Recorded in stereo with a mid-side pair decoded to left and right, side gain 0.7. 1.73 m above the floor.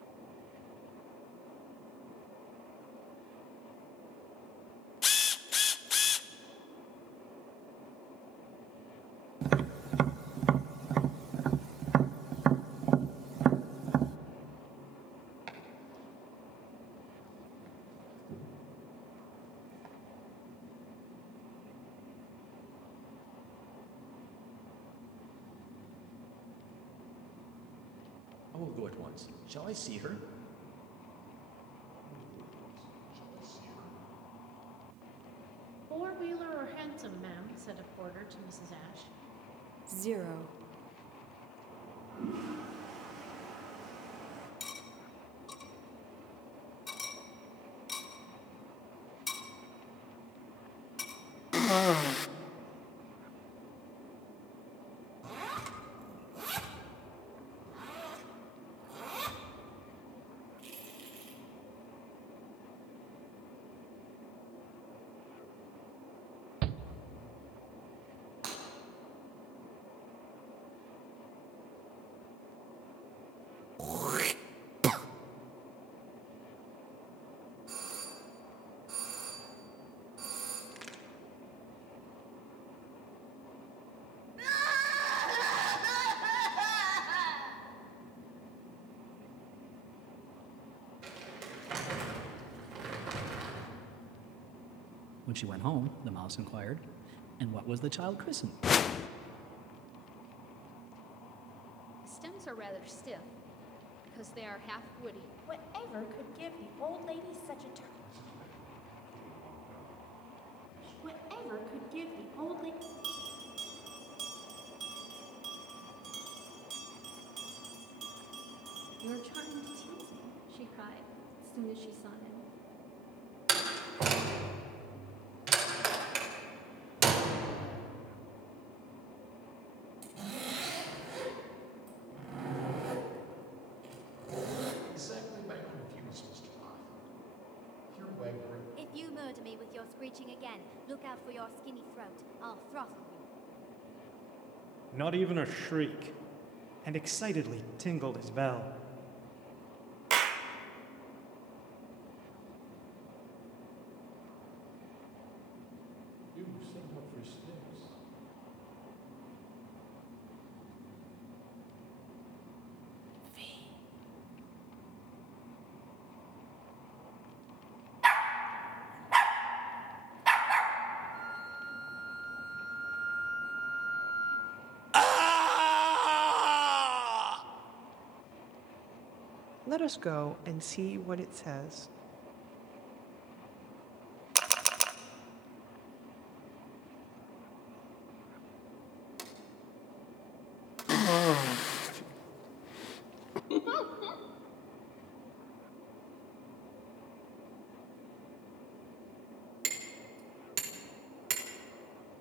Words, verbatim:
I will go at once. Shall I see her? Four-wheeler or hansom, ma'am, said a porter to Missus Ash. Zero. When she went home, the mouse inquired, and what was the child christened? The stems are rather stiff, because they are half woody. Whatever could give the old lady such a turn? Whatever could give the old lady... You're trying to tease me, she cried, as soon as she saw him. If you murder me with your screeching again, look out for your skinny throat. I'll throttle you. Not even a shriek, and excitedly tingled his bell. You sent up for sticks. Let us go and see what it says.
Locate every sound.
5.0 s a drill: 30° left, 0.6 m
9.4 s tapping: 40° right, 0.7 m
15.5 s chopping: 55° right, 3 m
28.5 s a man speaking: 65° right, 2 m
32.0 s a man speaking: 60° right, 6.5 m
35.9 s a woman speaking: 60° right, 2 m
39.9 s a woman speaking: 50° right, 1.1 m
41.7 s a toilet flushing: 50° right, 3 m
44.6 s cutlery clinking: 15° left, 2.5 m
51.5 s a cough: 20° left, 0.8 m
55.2 s a zipper: 30° right, 2.5 m
60.6 s keys jangling: 65° right, 5.5 m
66.6 s a shout: 55° right, 0.9 m
68.4 s breaking glass: 70° right, 8 m
73.8 s throat clearing: 30° right, 0.6 m
77.7 s a doorbell: 50° right, 9.5 m
80.7 s a crack: 15° right, 3 m
84.4 s crying: 65° right, 2 m
91.0 s crumpling: 50° right, 6.5 m
95.3 s a man speaking: 60° right, 0.8 m
98.6 s a whoosh: 30° left, 0.6 m
102.0 s a woman speaking: 5° right, 1.4 m
105.5 s a woman speaking: 30° left, 2.5 m
108.0 s a man speaking: 65° right, 7.5 m
111.0 s a woman speaking: 20° right, 5 m
112.8 s a bell: 45° right, 7 m
119.0 s a woman speaking: 65° right, 2 m
123.5 s a door slam: 50° right, 4.5 m
130.0 s a zipper: 40° right, 8.5 m
134.8 s a man speaking: 50° right, 8 m
138.8 s a woman speaking: 35° right, 1.2 m
144.9 s a man speaking: 30° right, 1.5 m
150.1 s a clap: 50° right, 1.3 m
156.3 s a man speaking: 55° right, 4.5 m
163.2 s whispering: 40° right, 2.5 m
168.0 s a dog barking: 30° right, 4 m
171.1 s a flute: 60° right, 9.5 m
174.9 s a scream: 35° right, 0.8 m
179.7 s a woman speaking: 40° right, 0.7 m
184.3 s a camera shutter: 30° right, 0.7 m
189.2 s a drawer: 25° right, 4 m
190.9 s a cough: 45° left, 0.6 m
193.5 s a giggle: 65° left, 1.1 m
199.6 s hammering: 60° right, 3.5 m